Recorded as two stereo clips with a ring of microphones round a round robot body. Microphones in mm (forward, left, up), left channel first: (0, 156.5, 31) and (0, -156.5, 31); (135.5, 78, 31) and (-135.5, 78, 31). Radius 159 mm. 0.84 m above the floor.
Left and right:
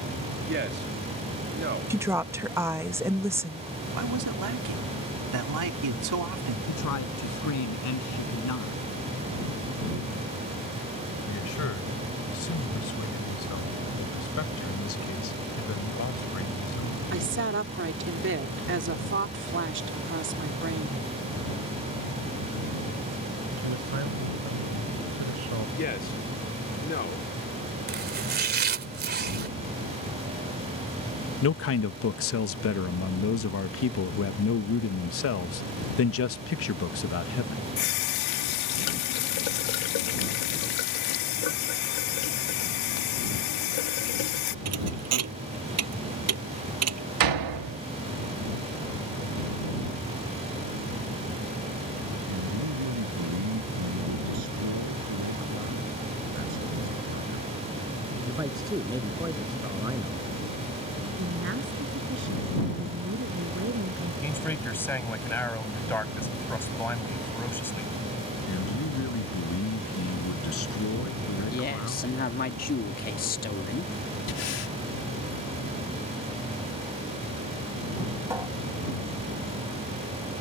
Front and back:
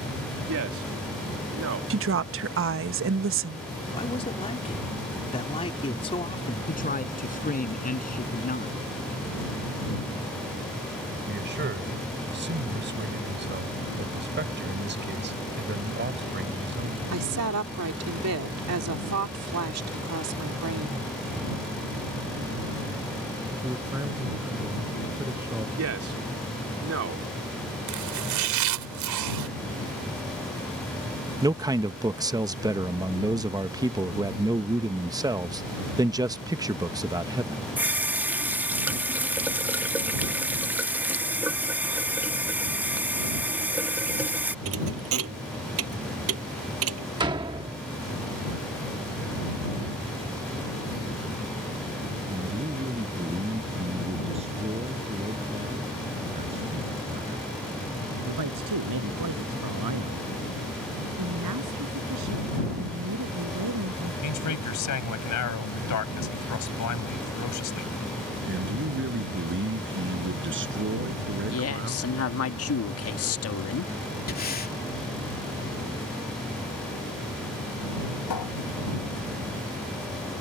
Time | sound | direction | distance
0.5 | a man speaking | 145° right | ?
1.9 | a woman speaking | 170° right | ?
3.9 | a man speaking | 70° right | ?
6.7 | a man speaking | 60° left | ?
11.2 | a man speaking | 135° left | ?
17.1 | a woman speaking | 140° right | ?
23.6 | a man speaking | 100° right | ?
25.8 | a man speaking | 150° left | ?
27.9 | chopping | 150° right | ?
31.4 | a man speaking | 110° left | ?
37.8 | a running tap | 95° left | ?
44.6 | a thud | 130° right | ?
47.2 | a door slam | 105° right | ?
52.3 | a man speaking | 110° right | ?
58.2 | a man speaking | 170° right | ?
61.2 | a woman speaking | 145° right | ?
64.2 | a man speaking | 5° left | ?
68.5 | a man speaking | 135° left | ?
71.5 | a woman speaking | 30° left | ?
74.3 | breathing | 55° left | ?
78.3 | a cupboard door | 10° right | ?